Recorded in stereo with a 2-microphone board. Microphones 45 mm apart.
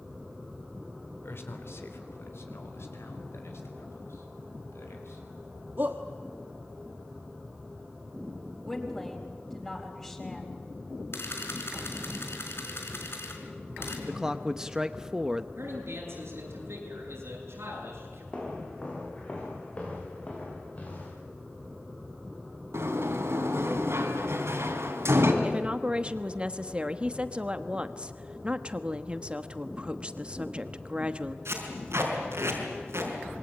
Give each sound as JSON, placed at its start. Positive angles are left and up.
{"t": 1.2, "sound": "a man speaking", "side_deg": 65, "distance_m": 3.0}
{"t": 5.8, "sound": "a shout", "side_deg": -50, "distance_m": 1.3}
{"t": 8.6, "sound": "a woman speaking", "side_deg": 15, "distance_m": 4.5}
{"t": 11.1, "sound": "a camera shutter", "side_deg": 65, "distance_m": 4.0}
{"t": 14.1, "sound": "a man speaking", "side_deg": -15, "distance_m": 0.8}
{"t": 15.6, "sound": "a man speaking", "side_deg": -65, "distance_m": 9.5}
{"t": 18.3, "sound": "footsteps", "side_deg": 20, "distance_m": 9.5}
{"t": 22.7, "sound": "a sliding door", "side_deg": -80, "distance_m": 3.0}
{"t": 25.4, "sound": "a woman speaking", "side_deg": -25, "distance_m": 1.2}
{"t": 31.4, "sound": "tape being pulled", "side_deg": -80, "distance_m": 5.5}